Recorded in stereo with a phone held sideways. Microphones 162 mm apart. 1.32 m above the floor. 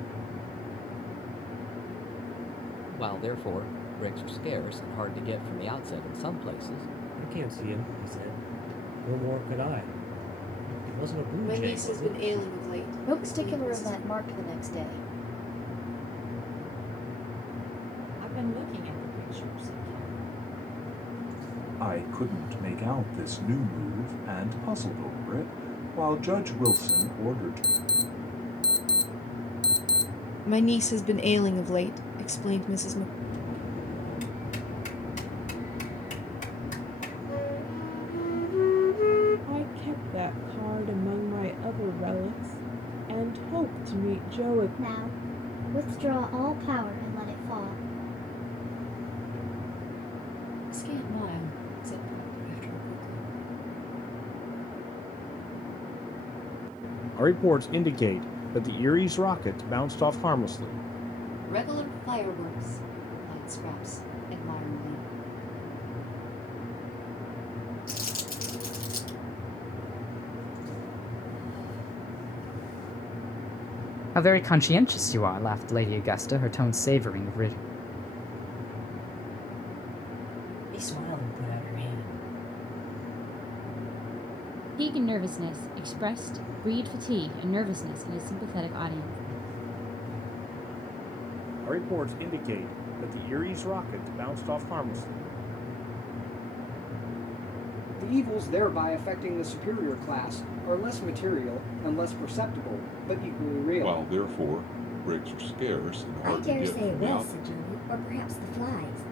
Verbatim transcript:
While therefore, bricks are scarce and hard to get from the outset in some places. I can't see him, he said. No more could I. It wasn't a blue jay. My niece has been ailing of late. Bookstick and roulette marked the next day. I've been looking at the pictures, said Karen. I couldn't make out this new move and puzzled over it, while Judge Wilson ordered. My niece has been ailing of late, explained Missus Mc... I kept that card among my other relics, and hoped to meet Joe at... Now, withdraw all power and let it fall. A scant while, said Proctor after a quick look. Our reports indicate that the Erie's rocket bounced off harmlessly. Regular fireworks, replied Scraps admiringly. How very conscientious you are, laughed Lady Augusta, her tone savoring of rid. He smiled and put out her hand. Fatigue and nervousness expressed breed fatigue and nervousness in a sympathetic audience. Our reports indicate that the Erie's rocket bounced off harmlessly. The evils thereby affecting the superior class are less material and less perceptible, but equally real. While therefore, bricks are scarce and hard to get from the outset. I dare say it was, Sir Johnny, or perhaps the flies.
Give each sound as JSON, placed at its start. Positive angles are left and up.
{"t": 3.0, "sound": "a man speaking", "side_deg": 35, "distance_m": 0.7}
{"t": 7.2, "sound": "a man speaking", "side_deg": -60, "distance_m": 1.0}
{"t": 11.4, "sound": "a woman speaking", "side_deg": 45, "distance_m": 3.5}
{"t": 13.1, "sound": "a woman speaking", "side_deg": 20, "distance_m": 2.5}
{"t": 18.2, "sound": "a woman speaking", "side_deg": -45, "distance_m": 1.5}
{"t": 21.8, "sound": "a man speaking", "side_deg": -15, "distance_m": 2.0}
{"t": 26.6, "sound": "an alarm", "side_deg": -25, "distance_m": 0.8}
{"t": 30.5, "sound": "a woman speaking", "side_deg": 45, "distance_m": 1.0}
{"t": 33.2, "sound": "a bell", "side_deg": 50, "distance_m": 3.0}
{"t": 37.3, "sound": "a flute", "side_deg": 60, "distance_m": 2.0}
{"t": 39.5, "sound": "a woman speaking", "side_deg": -40, "distance_m": 0.6}
{"t": 44.8, "sound": "a woman speaking", "side_deg": -35, "distance_m": 1.5}
{"t": 50.7, "sound": "a woman speaking", "side_deg": 55, "distance_m": 3.5}
{"t": 57.2, "sound": "a man speaking", "side_deg": 25, "distance_m": 0.6}
{"t": 61.5, "sound": "a woman speaking", "side_deg": 40, "distance_m": 2.5}
{"t": 67.9, "sound": "crumpling", "side_deg": 60, "distance_m": 3.0}
{"t": 74.2, "sound": "a man speaking", "side_deg": 20, "distance_m": 0.8}
{"t": 80.7, "sound": "a man speaking", "side_deg": 50, "distance_m": 4.0}
{"t": 84.8, "sound": "a woman speaking", "side_deg": -25, "distance_m": 0.5}
{"t": 91.6, "sound": "a man speaking", "side_deg": -15, "distance_m": 0.8}
{"t": 98.0, "sound": "a man speaking", "side_deg": 40, "distance_m": 3.0}
{"t": 103.8, "sound": "a man speaking", "side_deg": -40, "distance_m": 1.4}
{"t": 106.2, "sound": "a woman speaking", "side_deg": 70, "distance_m": 1.7}